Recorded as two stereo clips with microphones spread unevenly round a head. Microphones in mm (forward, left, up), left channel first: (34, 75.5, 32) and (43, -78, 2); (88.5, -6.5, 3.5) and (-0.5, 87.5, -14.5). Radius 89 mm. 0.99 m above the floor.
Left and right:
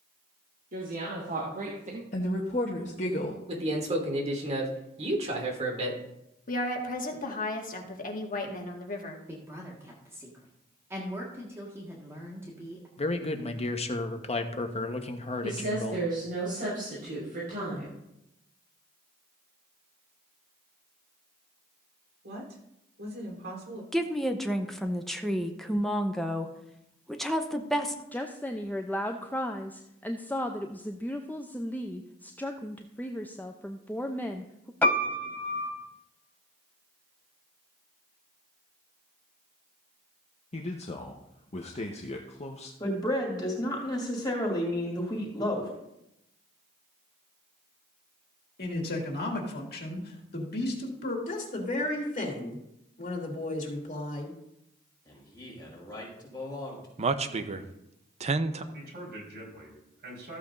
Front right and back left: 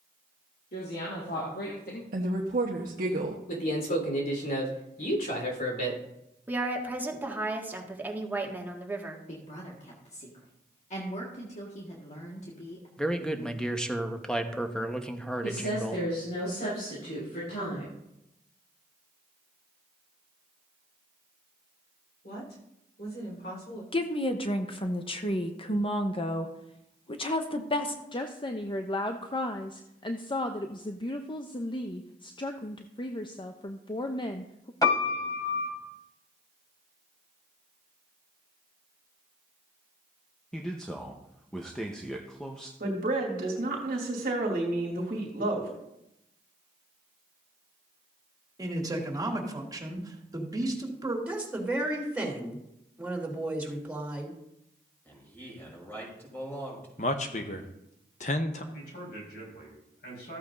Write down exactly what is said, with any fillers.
And the reporters giggle. With the unspoken addition of, you try her for a bit. We are at present the highest up of any white men on the river. Big Brother kept the secret and worked until he had learned to be. Very good, my dear sir, replied Perker, looking hard He at says Jingle. there's no substitute for time. What? Was it impossible? Give me a drink from the tree, Kumongo, which has the best. Just then he heard loud cries, and saw that it was the beautiful Zali struggling to free herself from four men who... He did so, with Stacy at close. But bread does not necessarily mean the wheat loaf. In its economic function, the beast of burden. That's the very thing, one of the boys replied. And he had a right to belong to. Much bigger. Ten times. He turned it gently and said.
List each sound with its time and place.
0.7 s a woman speaking: 65° right, 2.5 m; by 2.0 s 60° right, 1.1 m
2.1 s a woman speaking: 145° left, 1.0 m
3.5 s a man speaking: 40° right, 3.5 m
6.5 s a woman speaking: 60° left, 1.9 m
9.3 s a woman speaking: 15° right, 1.8 m
13.0 s a man speaking: 40° left, 1.1 m
15.4 s a woman speaking: 55° right, 6.5 m
22.2 s a woman speaking: 85° right, 3.5 m
23.9 s a woman speaking: 5° right, 0.8 m
28.1 s a woman speaking: 10° left, 0.7 m
34.8 s a piano: 15° left, 4.5 m
40.5 s a man speaking: 45° left, 0.9 m
42.8 s a woman speaking: 165° left, 2.5 m
48.6 s a man speaking: 75° left, 2.5 m
51.3 s a woman speaking: 55° left, 3.5 m
55.0 s a man speaking: 30° left, 5 m
57.0 s a man speaking: 85° right, 0.8 m
58.7 s a man speaking: 70° right, 5 m